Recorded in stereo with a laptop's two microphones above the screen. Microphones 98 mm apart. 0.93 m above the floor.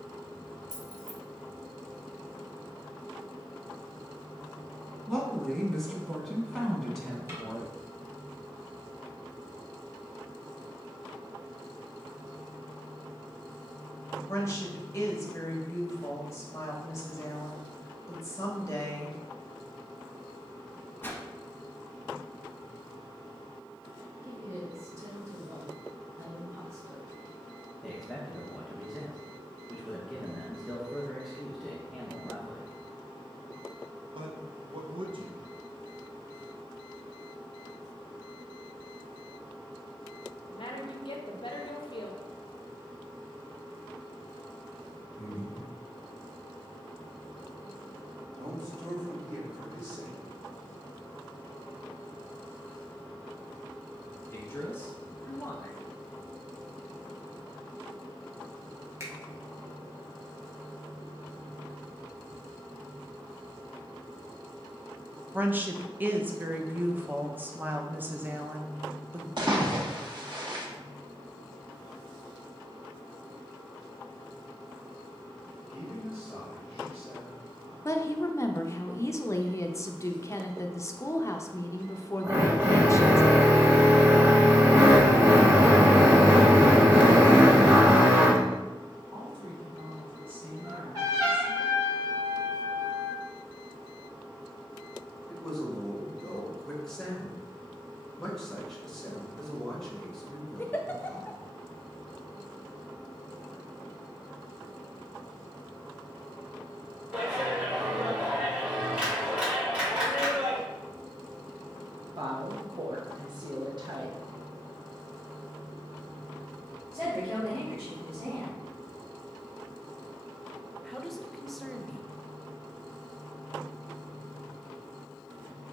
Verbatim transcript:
Luckily, Mister Horton found a tent for it. The friendship is very beautiful, smiled Missus Allen, but someday... He is gentleman and Oxford. They expected everyone to resist, which would have given them still further excuse to handle Lavely. But what would you? The madder you get, the better you'll feel. Mm-hmm. Don't stir from here for his sake. Dangerous? And why? Friendship is very beautiful, smiled Missus Allen. Keeping aside, she said. But he remembered how easily he had subdued Kenneth at the schoolhouse meeting before they had much such a sound as a watch makes when you bottle the cork and seal it tight. Cedric held a handkerchief in his hand. How does it concern me?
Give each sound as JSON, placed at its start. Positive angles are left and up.
{"t": 0.7, "sound": "keys jangling", "side_deg": -35, "distance_m": 1.6}
{"t": 5.1, "sound": "a woman speaking", "side_deg": -5, "distance_m": 1.2}
{"t": 7.3, "sound": "a snare drum", "side_deg": -30, "distance_m": 1.2}
{"t": 14.3, "sound": "a woman speaking", "side_deg": 30, "distance_m": 1.0}
{"t": 21.0, "sound": "a whoosh", "side_deg": 20, "distance_m": 0.8}
{"t": 24.2, "sound": "a woman speaking", "side_deg": -30, "distance_m": 0.9}
{"t": 27.8, "sound": "a man speaking", "side_deg": 0, "distance_m": 0.7}
{"t": 34.1, "sound": "a man speaking", "side_deg": -65, "distance_m": 0.6}
{"t": 40.5, "sound": "a woman speaking", "side_deg": 60, "distance_m": 0.7}
{"t": 45.2, "sound": "breathing", "side_deg": -70, "distance_m": 1.3}
{"t": 48.4, "sound": "a man speaking", "side_deg": -50, "distance_m": 2.5}
{"t": 54.3, "sound": "a man speaking", "side_deg": 25, "distance_m": 0.9}
{"t": 59.0, "sound": "a finger snap", "side_deg": -30, "distance_m": 0.7}
{"t": 65.3, "sound": "a woman speaking", "side_deg": -20, "distance_m": 0.6}
{"t": 69.4, "sound": "a splash", "side_deg": -55, "distance_m": 1.2}
{"t": 75.7, "sound": "a man speaking", "side_deg": -20, "distance_m": 1.5}
{"t": 77.8, "sound": "a woman speaking", "side_deg": 30, "distance_m": 0.6}
{"t": 82.2, "sound": "a drill", "side_deg": -25, "distance_m": 1.4}
{"t": 89.1, "sound": "a woman speaking", "side_deg": -70, "distance_m": 2.0}
{"t": 90.6, "sound": "a trumpet", "side_deg": -40, "distance_m": 1.8}
{"t": 95.3, "sound": "a man speaking", "side_deg": 5, "distance_m": 1.1}
{"t": 100.6, "sound": "a giggle", "side_deg": 20, "distance_m": 0.5}
{"t": 107.1, "sound": "a clap", "side_deg": -15, "distance_m": 1.8}
{"t": 112.2, "sound": "a woman speaking", "side_deg": -55, "distance_m": 0.7}
{"t": 116.9, "sound": "a woman speaking", "side_deg": -25, "distance_m": 2.0}
{"t": 120.8, "sound": "a man speaking", "side_deg": 0, "distance_m": 0.7}